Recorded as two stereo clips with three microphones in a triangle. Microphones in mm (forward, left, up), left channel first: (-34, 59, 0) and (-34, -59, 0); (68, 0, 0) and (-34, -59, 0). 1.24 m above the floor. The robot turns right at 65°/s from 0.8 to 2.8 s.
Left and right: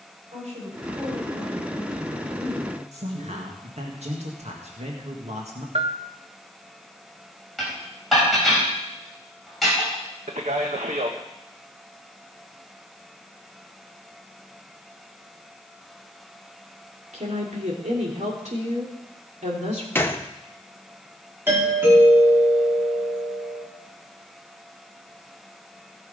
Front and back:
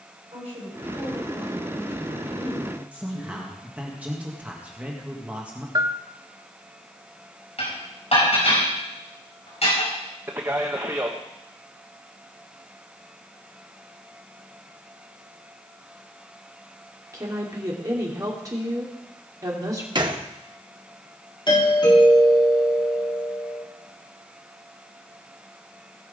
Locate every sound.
0.3 s a woman speaking: 115° right, 8 m; by 3.5 s 15° left, 8 m
2.9 s a man speaking: 70° right, 1.8 m
5.8 s a bell: 100° right, 0.8 m
7.6 s dishes clattering: straight ahead, 5 m
10.3 s a man speaking: 80° right, 1.0 m
17.1 s a woman speaking: 90° right, 3 m
19.9 s a gunshot: 160° left, 0.9 m
21.5 s a doorbell: 20° right, 4.5 m